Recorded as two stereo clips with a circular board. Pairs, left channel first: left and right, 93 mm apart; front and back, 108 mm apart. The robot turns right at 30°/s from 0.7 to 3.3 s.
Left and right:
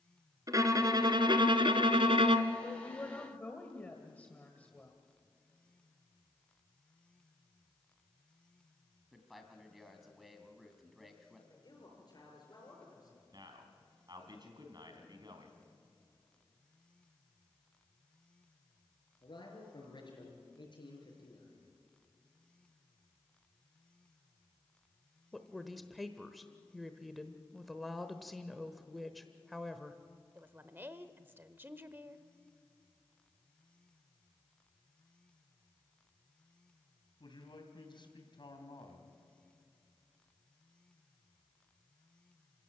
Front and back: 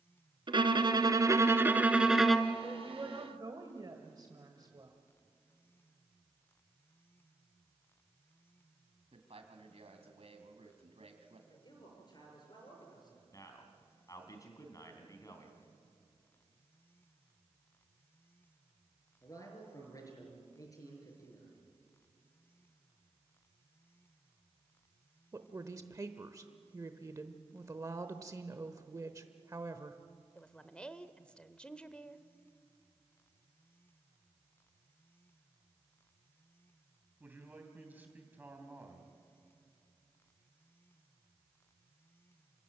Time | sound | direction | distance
0.5 | a violin | 140° right | 1.0 m
2.6 | a woman speaking | 135° left | 1.6 m
9.1 | a man speaking | straight behind | 2 m
11.5 | a man speaking | 45° left | 8 m
13.3 | a man speaking | 55° right | 3.5 m
19.2 | a man speaking | 55° left | 6 m
25.3 | a woman speaking | straight behind | 1.0 m
30.4 | a woman speaking | 65° right | 0.9 m
37.2 | a man speaking | 110° left | 3 m